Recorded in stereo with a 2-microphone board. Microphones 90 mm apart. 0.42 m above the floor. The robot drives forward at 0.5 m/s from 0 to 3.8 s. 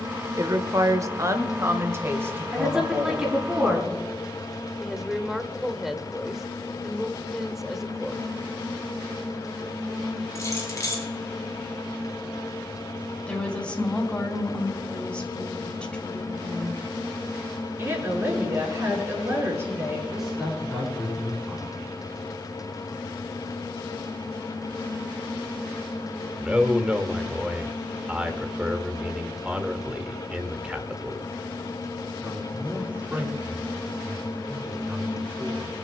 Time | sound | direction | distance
0.4 | a woman speaking | 45° right (ahead or behind) | 1.0 m
2.5 | a woman speaking | 10° right (ahead or behind) | 4 m
4.8 | a woman speaking | 5° right (ahead or behind) | 0.9 m
10.3 | keys jangling | 35° left (ahead or behind) | 3 m
13.3 | a woman speaking | 10° left (ahead or behind) | 3.5 m
17.8 | a woman speaking | 30° right (ahead or behind) | 6 m
20.1 | a man speaking | 5° right (ahead or behind) | 4.5 m
26.4 | a man speaking | 15° right (ahead or behind) | 1.3 m
32.2 | a man speaking | 25° right (ahead or behind) | 4 m